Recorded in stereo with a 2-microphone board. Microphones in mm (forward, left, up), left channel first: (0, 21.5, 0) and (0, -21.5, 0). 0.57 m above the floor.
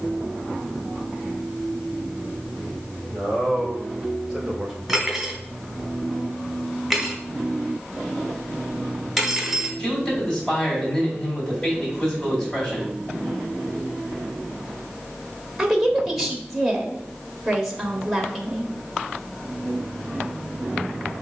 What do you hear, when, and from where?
3.1 s a man speaking: 10° left (ahead or behind), 2.5 m; by 4.8 s 5° right (ahead or behind), 1.5 m
4.9 s cutlery clinking: centre (ahead or behind), 1.7 m
9.8 s a man speaking: 15° left (ahead or behind), 4 m
15.6 s a woman speaking: centre (ahead or behind), 1.2 m